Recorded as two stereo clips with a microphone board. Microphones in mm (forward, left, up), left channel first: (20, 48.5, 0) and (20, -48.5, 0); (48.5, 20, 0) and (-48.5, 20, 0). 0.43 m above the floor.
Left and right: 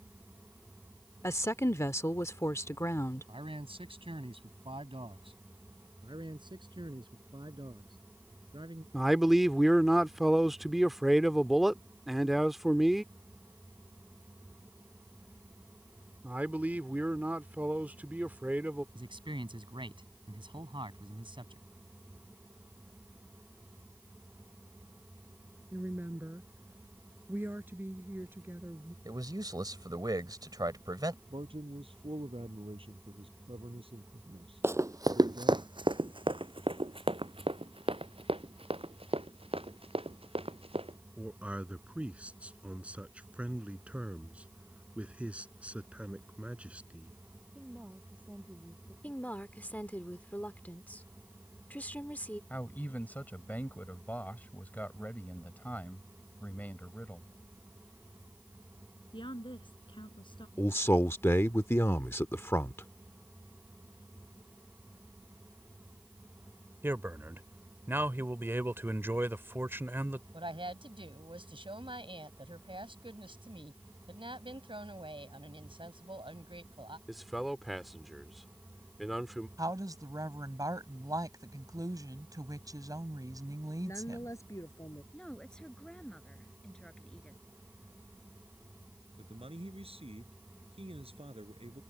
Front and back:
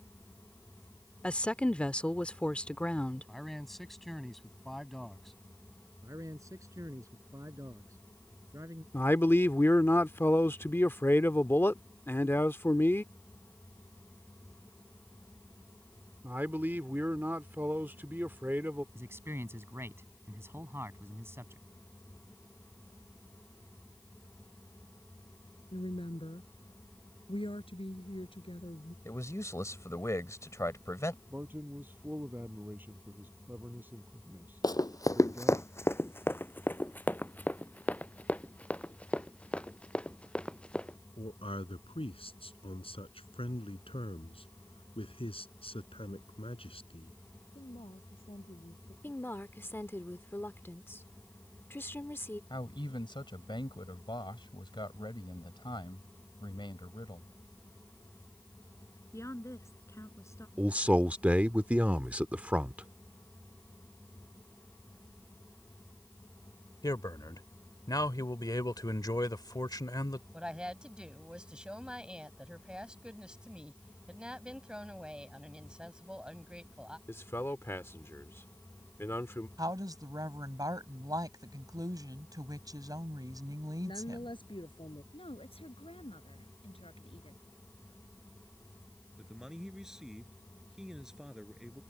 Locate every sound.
1.2 s a woman speaking: 65° left
3.3 s a man speaking: 90° right
6.0 s a man speaking: 125° right
8.9 s a man speaking: 5° right
16.2 s a man speaking: 140° right
18.9 s a man speaking: 115° right
25.7 s a woman speaking: 20° right
29.1 s a man speaking: 55° right
31.3 s a man speaking: 110° right
34.6 s running footsteps: 30° right; by 41.0 s 80° right
41.2 s a man speaking: 15° right
47.5 s a woman speaking: 15° right
49.0 s a woman speaking: 35° left
52.5 s a man speaking: 20° left
59.1 s a woman speaking: 60° left
60.6 s a man speaking: 120° left
66.8 s a man speaking: 30° right
70.3 s a woman speaking: 100° right
77.1 s a man speaking: straight ahead
79.6 s a woman speaking: 135° right
83.8 s a woman speaking: 30° left
85.1 s a woman speaking: 10° left
89.2 s a man speaking: 95° right